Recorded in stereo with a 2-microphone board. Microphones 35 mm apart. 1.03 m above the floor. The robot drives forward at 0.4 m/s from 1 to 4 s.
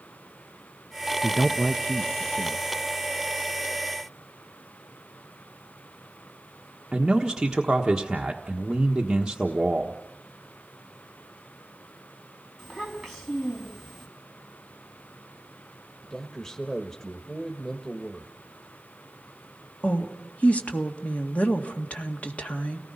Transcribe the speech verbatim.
We don't like heat, okay. I noticed he took off his hat and leaned against the wall. How cute. Doctor said I was to avoid mental work. Oh, he's told me a little from time to time.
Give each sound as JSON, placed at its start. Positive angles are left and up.
{"t": 1.2, "sound": "a man speaking", "side_deg": -5, "distance_m": 0.7}
{"t": 6.9, "sound": "a man speaking", "side_deg": -15, "distance_m": 1.2}
{"t": 12.6, "sound": "a child speaking", "side_deg": 5, "distance_m": 5.0}
{"t": 16.0, "sound": "a man speaking", "side_deg": 15, "distance_m": 1.3}
{"t": 19.8, "sound": "a woman speaking", "side_deg": 45, "distance_m": 1.9}